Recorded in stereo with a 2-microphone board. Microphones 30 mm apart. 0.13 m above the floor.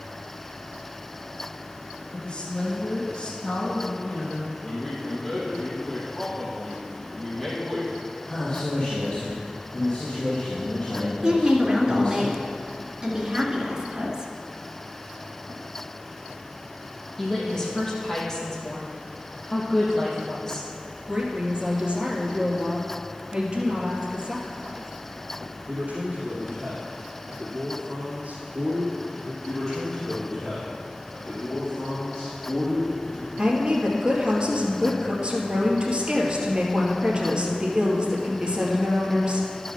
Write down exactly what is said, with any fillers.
You can hang around all night and be happy, I suppose. He lit his first pipe since born. How good life was. Greatly as I desire your love, I do not ask a sacrifice. We return to what we had. The dwarf Franz ordered. We return to what we had. The dwarf Franz ordered. Agony that good houses and good cooks are growing too scarce to make one credulous of the ills that can beset their owners.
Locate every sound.
2.1 s a woman speaking: 35° left (ahead or behind), 3.5 m
4.6 s a man speaking: 10° left (ahead or behind), 4 m
8.3 s a man speaking: 30° left (ahead or behind), 3.5 m
11.2 s a woman speaking: 30° right (ahead or behind), 1.9 m
17.2 s a woman speaking: 10° left (ahead or behind), 4 m
21.1 s a woman speaking: 40° right (ahead or behind), 2.5 m
25.7 s a man speaking: 55° right (ahead or behind), 2 m
29.4 s a man speaking: 15° left (ahead or behind), 4 m
33.4 s a woman speaking: 40° right (ahead or behind), 2.5 m